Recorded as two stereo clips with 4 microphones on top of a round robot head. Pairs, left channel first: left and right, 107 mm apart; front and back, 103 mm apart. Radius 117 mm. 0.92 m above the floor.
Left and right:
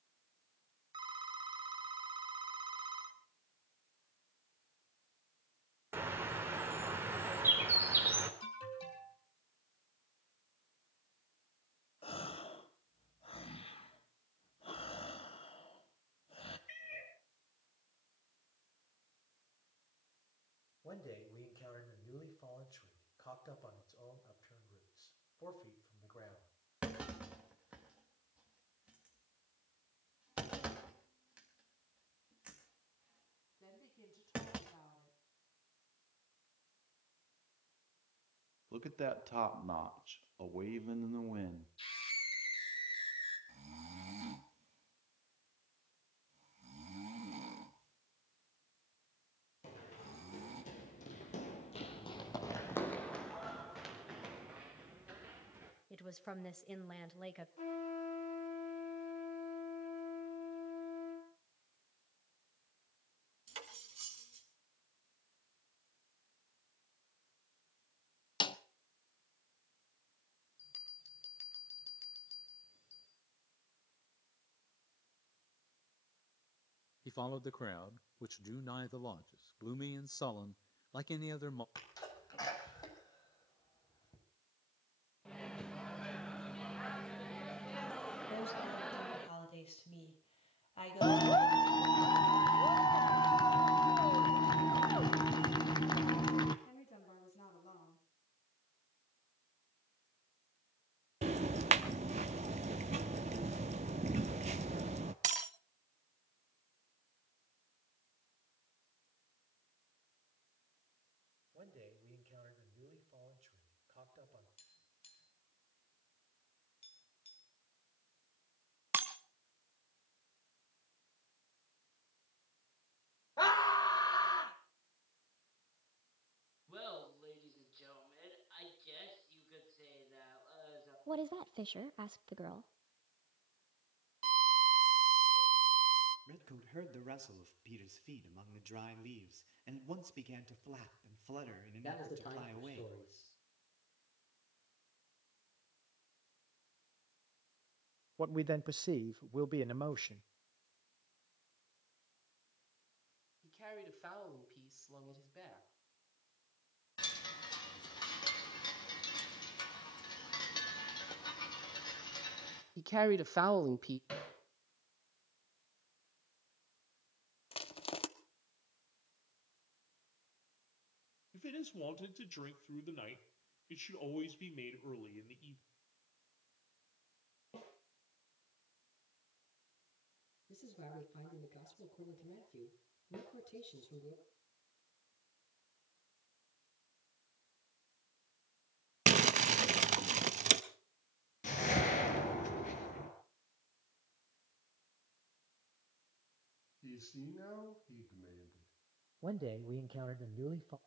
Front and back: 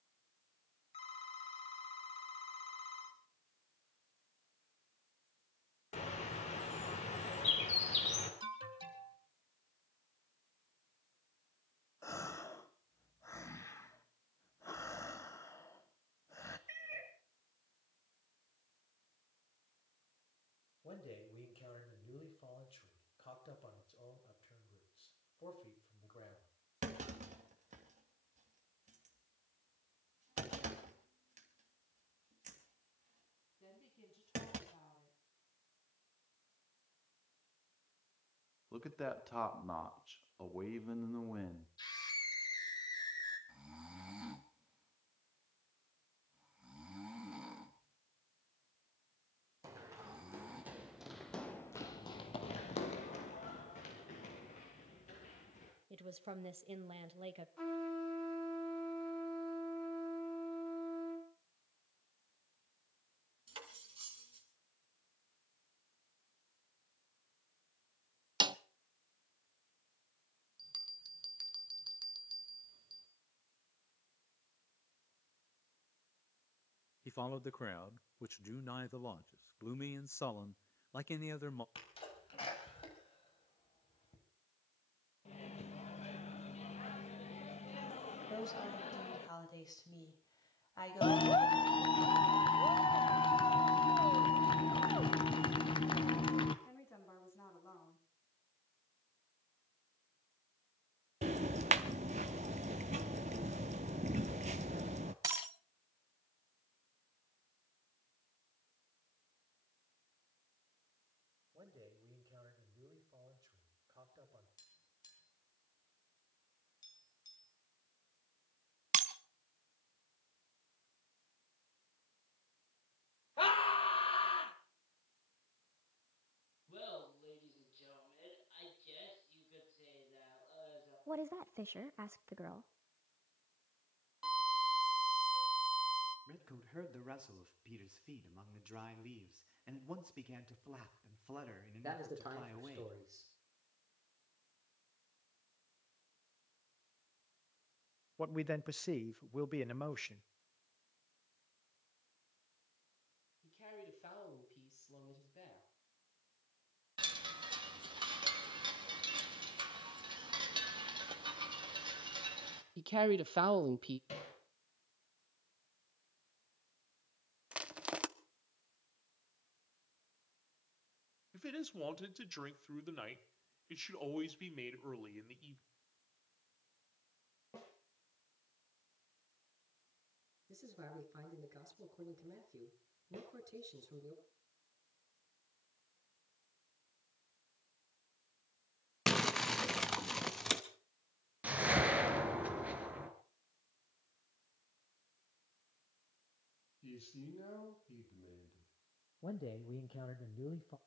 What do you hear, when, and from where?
0.9 s a phone ringing: 40° right, 1.8 m
5.9 s a bird: 20° right, 3 m
8.4 s an alarm: 135° left, 4.5 m
12.0 s a gasp: 65° left, 1.5 m
16.7 s a cat meowing: 115° left, 2.5 m
20.8 s a man speaking: 35° left, 6 m
26.8 s a clunk: 170° right, 2.5 m
33.6 s a woman speaking: 30° left, 8 m
38.7 s a man speaking: 90° right, 1.7 m
41.8 s a scream: 55° left, 5 m
43.5 s snoring: 95° right, 1.5 m
49.6 s running footsteps: 120° left, 4 m; by 55.7 s 15° right, 6 m
55.9 s a woman speaking: 175° left, 1.6 m
57.6 s a trumpet: 85° left, 8 m
63.5 s cutlery clinking: 130° right, 2.5 m
68.4 s a snare drum: 135° left, 0.6 m
70.6 s a bell: 135° left, 1.4 m
77.0 s a man speaking: 55° left, 0.6 m
81.8 s a sneeze: 35° left, 7 m
85.2 s a microwave: 5° left, 0.9 m
88.3 s a woman speaking: 60° left, 5.5 m
91.0 s a clap: 40° left, 1.6 m
96.7 s a woman speaking: 70° left, 7.5 m
101.2 s ticking: 135° right, 0.5 m
105.2 s breaking glass: 110° right, 4 m
111.5 s a man speaking: 115° right, 4 m
114.6 s tapping: 55° left, 4.5 m
118.9 s breaking glass: 165° right, 0.6 m
123.4 s a scream: 35° left, 1.3 m
126.7 s laughter: 5° left, 9.5 m
131.1 s a woman speaking: 115° right, 0.8 m
134.2 s a violin: 95° right, 0.7 m
136.3 s a man speaking: 95° right, 2.5 m
141.8 s a man speaking: 125° left, 3 m
148.2 s a man speaking: 85° right, 0.5 m
153.4 s a woman speaking: straight ahead, 6.5 m
157.0 s a chime: 140° left, 2 m
162.8 s a woman speaking: 145° right, 0.5 m
164.1 s hammering: 10° left, 7 m
167.5 s crushing: 105° left, 0.8 m
171.3 s a man speaking: 95° left, 1.9 m
177.5 s a snare drum: 65° left, 10 m
180.5 s a man speaking: 120° left, 9 m
183.1 s a snare drum: 175° left, 3 m
189.1 s crumpling: 85° right, 0.8 m
191.4 s a whoosh: 105° left, 2.5 m
196.8 s a man speaking: 30° left, 8 m
199.2 s a man speaking: 40° right, 0.9 m